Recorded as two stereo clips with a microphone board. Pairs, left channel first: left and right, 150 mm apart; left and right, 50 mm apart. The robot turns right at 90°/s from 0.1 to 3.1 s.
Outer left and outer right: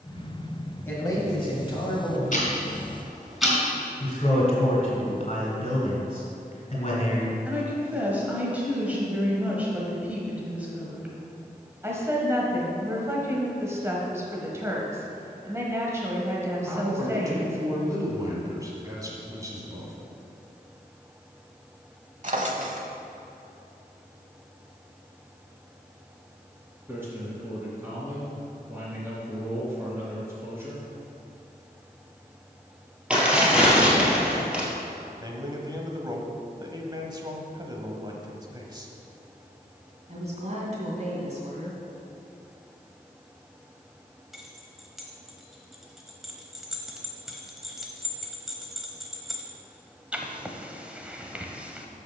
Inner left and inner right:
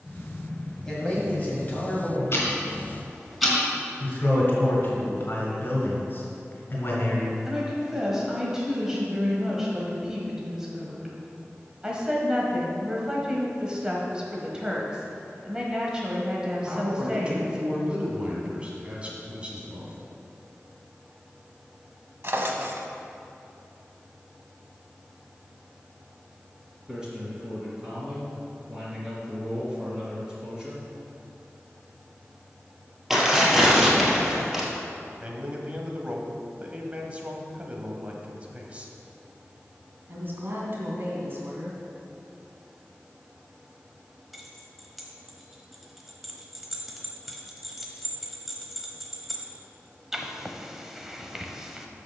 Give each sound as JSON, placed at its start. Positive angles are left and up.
{"t": 0.8, "sound": "a man speaking", "azimuth_deg": 25, "distance_m": 1.7}
{"t": 2.3, "sound": "ticking", "side_deg": 55, "distance_m": 2.5}
{"t": 4.0, "sound": "a man speaking", "side_deg": 40, "distance_m": 2.0}
{"t": 7.5, "sound": "a woman speaking", "side_deg": -10, "distance_m": 1.6}
{"t": 11.8, "sound": "a woman speaking", "side_deg": -15, "distance_m": 1.2}
{"t": 16.6, "sound": "a man speaking", "side_deg": -20, "distance_m": 1.9}
{"t": 22.2, "sound": "a drawer", "side_deg": -50, "distance_m": 0.8}
{"t": 26.9, "sound": "a man speaking", "side_deg": -15, "distance_m": 1.8}
{"t": 33.1, "sound": "tearing paper", "side_deg": -5, "distance_m": 1.9}
{"t": 35.2, "sound": "a man speaking", "side_deg": -25, "distance_m": 1.0}
{"t": 40.1, "sound": "a woman speaking", "side_deg": -45, "distance_m": 2.0}
{"t": 44.3, "sound": "keys jangling", "side_deg": 0, "distance_m": 1.0}
{"t": 50.1, "sound": "writing", "side_deg": -10, "distance_m": 0.8}